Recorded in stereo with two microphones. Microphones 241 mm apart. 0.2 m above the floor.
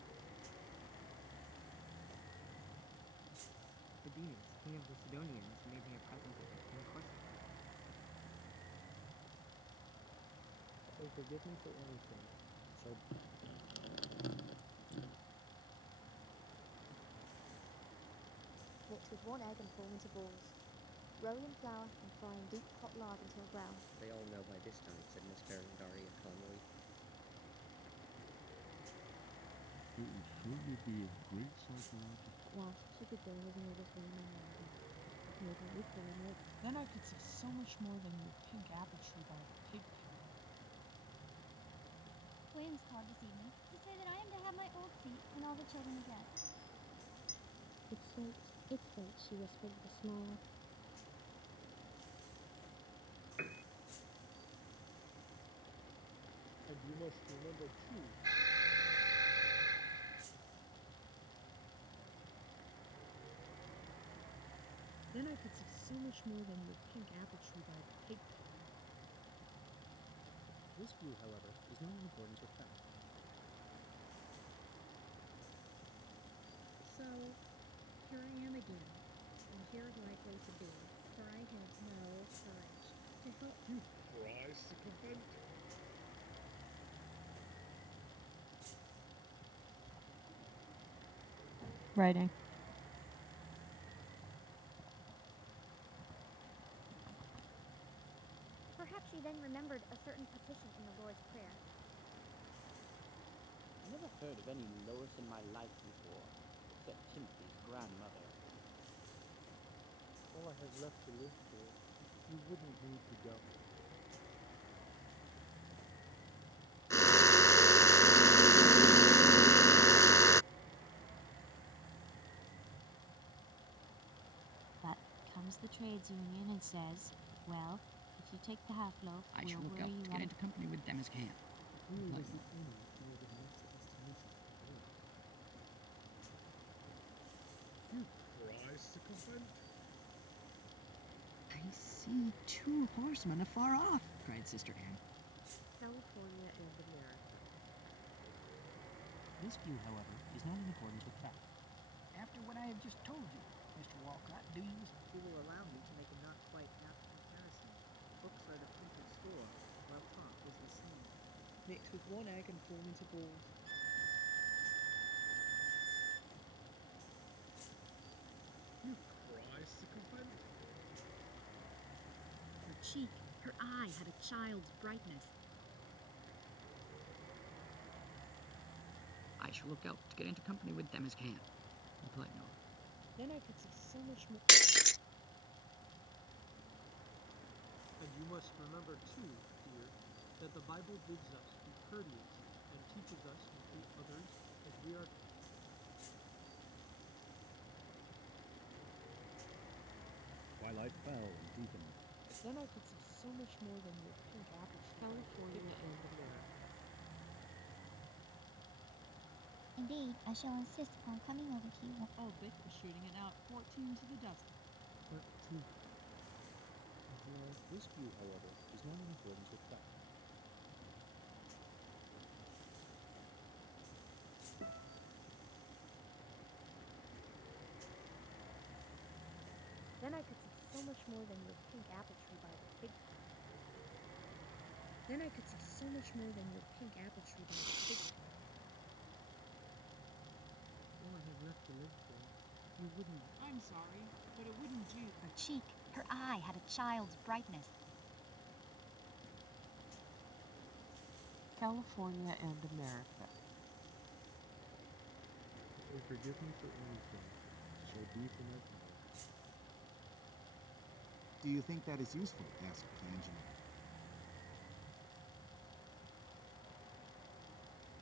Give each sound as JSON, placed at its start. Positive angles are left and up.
{"t": 4.0, "sound": "a man speaking", "side_deg": 10}
{"t": 10.9, "sound": "a man speaking", "side_deg": 25}
{"t": 13.1, "sound": "dripping", "side_deg": 65}
{"t": 18.9, "sound": "a woman speaking", "side_deg": 15}
{"t": 24.0, "sound": "a man speaking", "side_deg": 0}
{"t": 30.0, "sound": "a man speaking", "side_deg": 30}
{"t": 32.5, "sound": "a woman speaking", "side_deg": -20}
{"t": 36.6, "sound": "a woman speaking", "side_deg": -25}
{"t": 42.5, "sound": "a woman speaking", "side_deg": 25}
{"t": 46.4, "sound": "a clink", "side_deg": -5}
{"t": 47.9, "sound": "a woman speaking", "side_deg": 20}
{"t": 53.4, "sound": "a piano", "side_deg": -45}
{"t": 56.7, "sound": "a woman speaking", "side_deg": 20}
{"t": 58.2, "sound": "an alarm", "side_deg": -15}
{"t": 65.1, "sound": "a woman speaking", "side_deg": -35}
{"t": 70.8, "sound": "a man speaking", "side_deg": 20}
{"t": 76.8, "sound": "a woman speaking", "side_deg": -45}
{"t": 83.7, "sound": "a man speaking", "side_deg": -45}
{"t": 89.9, "sound": "writing", "side_deg": -10}
{"t": 98.8, "sound": "a woman speaking", "side_deg": 5}
{"t": 103.8, "sound": "a woman speaking", "side_deg": -5}
{"t": 110.3, "sound": "a man speaking", "side_deg": 15}
{"t": 116.9, "sound": "a drill", "side_deg": 10}
{"t": 124.8, "sound": "a woman speaking", "side_deg": -20}
{"t": 129.3, "sound": "a man speaking", "side_deg": -40}
{"t": 131.7, "sound": "a man speaking", "side_deg": 65}
{"t": 137.9, "sound": "a man speaking", "side_deg": 65}
{"t": 141.5, "sound": "a man speaking", "side_deg": 40}
{"t": 145.8, "sound": "a woman speaking", "side_deg": 60}
{"t": 149.4, "sound": "a man speaking", "side_deg": 30}
{"t": 152.1, "sound": "a man speaking", "side_deg": 5}
{"t": 155.0, "sound": "a man speaking", "side_deg": -80}
{"t": 161.7, "sound": "a woman speaking", "side_deg": 30}
{"t": 163.7, "sound": "a violin", "side_deg": -20}
{"t": 168.8, "sound": "a man speaking", "side_deg": -55}
{"t": 172.7, "sound": "a woman speaking", "side_deg": -65}
{"t": 179.4, "sound": "a man speaking", "side_deg": 0}
{"t": 183.2, "sound": "a woman speaking", "side_deg": -25}
{"t": 184.5, "sound": "breaking glass", "side_deg": 50}
{"t": 188.0, "sound": "a woman speaking", "side_deg": 20}
{"t": 200.6, "sound": "a man speaking", "side_deg": -35}
{"t": 202.4, "sound": "a woman speaking", "side_deg": 0}
{"t": 205.0, "sound": "a woman speaking", "side_deg": -80}
{"t": 209.8, "sound": "a woman speaking", "side_deg": -25}
{"t": 212.2, "sound": "a woman speaking", "side_deg": -25}
{"t": 215.1, "sound": "a man speaking", "side_deg": -55}
{"t": 217.7, "sound": "a man speaking", "side_deg": -45}
{"t": 224.6, "sound": "a guitar", "side_deg": -85}
{"t": 230.0, "sound": "a woman speaking", "side_deg": 5}
{"t": 235.1, "sound": "a woman speaking", "side_deg": 40}
{"t": 237.5, "sound": "tearing paper", "side_deg": -20}
{"t": 241.0, "sound": "a man speaking", "side_deg": -50}
{"t": 243.4, "sound": "a woman speaking", "side_deg": -30}
{"t": 245.2, "sound": "a woman speaking", "side_deg": 0}
{"t": 251.6, "sound": "a woman speaking", "side_deg": -15}
{"t": 255.8, "sound": "a man speaking", "side_deg": -50}
{"t": 261.4, "sound": "a man speaking", "side_deg": -15}